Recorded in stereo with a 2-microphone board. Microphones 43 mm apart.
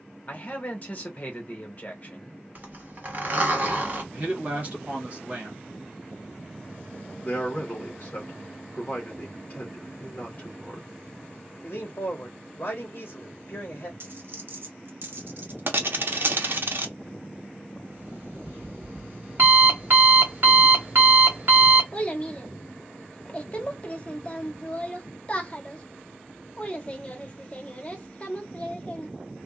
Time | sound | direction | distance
0.3 | a man speaking | 35° left (ahead or behind) | 1.2 m
2.5 | a zipper | 40° right (ahead or behind) | 1.5 m
4.1 | a man speaking | 35° right (ahead or behind) | 1.5 m
7.2 | a man speaking | 40° left (ahead or behind) | 0.9 m
11.6 | a man speaking | 50° left (ahead or behind) | 1.1 m
14.0 | a dropped coin | 55° right (ahead or behind) | 0.6 m
17.9 | an alarm clock | 55° right (ahead or behind) | 1.2 m
21.9 | a child speaking | 30° left (ahead or behind) | 1.0 m